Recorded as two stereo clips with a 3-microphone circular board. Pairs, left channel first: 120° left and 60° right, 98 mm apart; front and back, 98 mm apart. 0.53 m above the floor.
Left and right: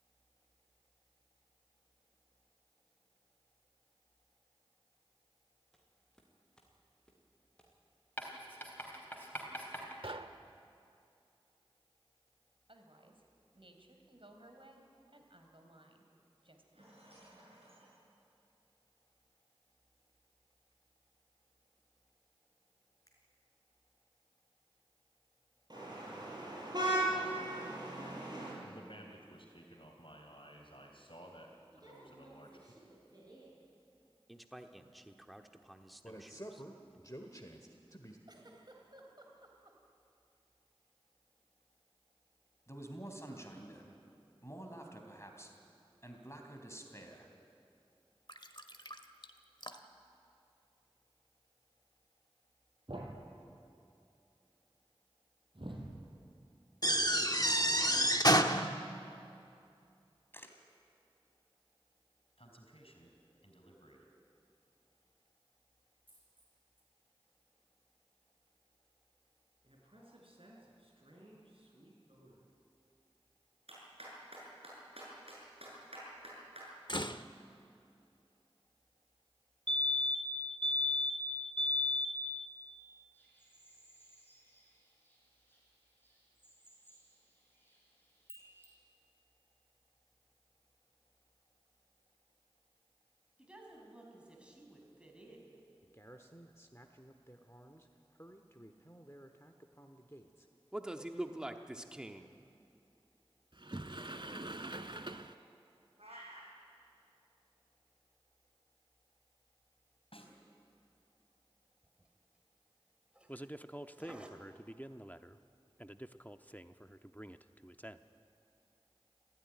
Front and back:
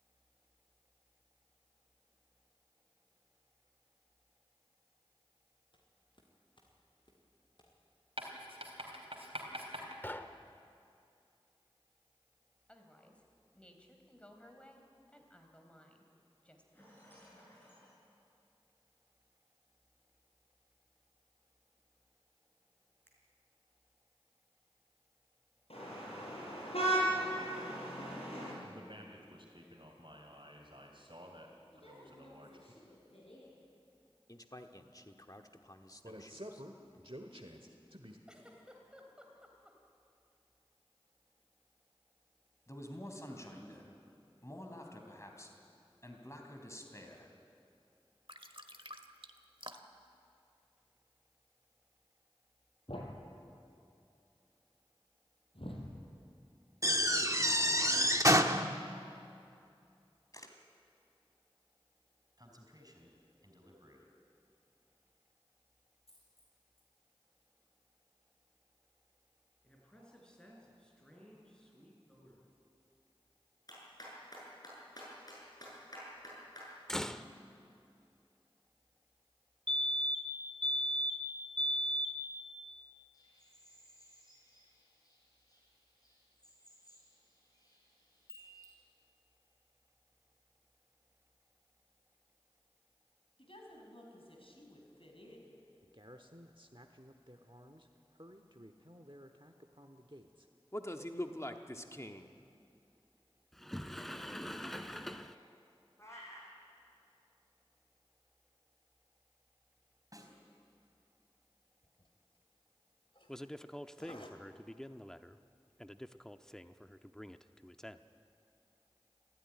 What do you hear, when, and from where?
5.7 s footsteps: 35° left, 4.5 m; by 7.7 s 40° left, 6 m
8.2 s writing: 170° right, 3.5 m
10.0 s knocking: 70° right, 0.9 m
12.7 s a woman speaking: 80° right, 3.5 m
16.7 s a rattle: 70° right, 7.5 m
23.1 s a finger snap: 70° left, 4.5 m
25.7 s a car horn: 15° right, 7.5 m
28.6 s a man speaking: 145° left, 2.5 m
31.7 s a woman speaking: 10° right, 9 m
34.3 s a man speaking: 30° left, 1.2 m
36.0 s a man speaking: 170° left, 1.4 m
38.3 s a giggle: 100° right, 3 m
42.7 s a man speaking: 60° left, 3 m
48.3 s dripping: 155° left, 1.2 m
52.9 s a thud: 25° right, 4 m
56.8 s a door slam: 140° left, 0.9 m
60.3 s a camera shutter: 55° left, 1.9 m
62.4 s a man speaking: 130° left, 4 m
66.1 s a dropped coin: 10° left, 6.5 m
69.6 s a man speaking: 80° right, 6 m
73.7 s a clap: 50° right, 7.5 m
76.9 s a door slam: 85° left, 0.7 m
79.7 s a fire alarm: 160° right, 3.5 m
83.1 s a bird: 50° left, 6 m
88.3 s a chime: 120° right, 4 m
93.4 s a woman speaking: 20° left, 5 m
95.8 s a man speaking: 175° left, 1.1 m
100.7 s a man speaking: 15° left, 1.1 m
103.5 s a sliding door: 90° right, 0.9 m
106.0 s a cat meowing: 60° right, 5 m
110.1 s a snare drum: 125° left, 4 m
111.8 s a toilet flushing: 20° left, 2 m
113.3 s a man speaking: 75° left, 0.6 m